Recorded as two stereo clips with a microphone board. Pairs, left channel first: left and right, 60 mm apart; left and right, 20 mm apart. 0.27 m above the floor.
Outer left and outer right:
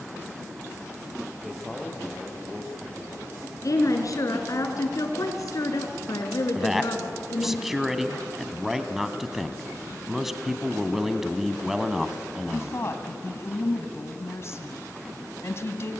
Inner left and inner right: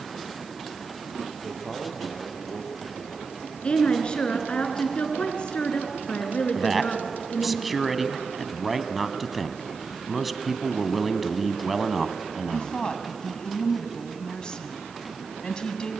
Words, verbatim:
In I'm sure I often feel quite stirred up by a really good that, security, and the right not to think. Most people were willing to leave well enough alone. He thought of the inimitable mercy, and he did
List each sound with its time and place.
1.4 s a man speaking: 5° right (ahead or behind), 5.5 m
3.6 s a woman speaking: 65° left (ahead or behind), 3.5 m
6.5 s a man speaking: 5° right (ahead or behind), 1.7 m
12.5 s a woman speaking: 50° left (ahead or behind), 2 m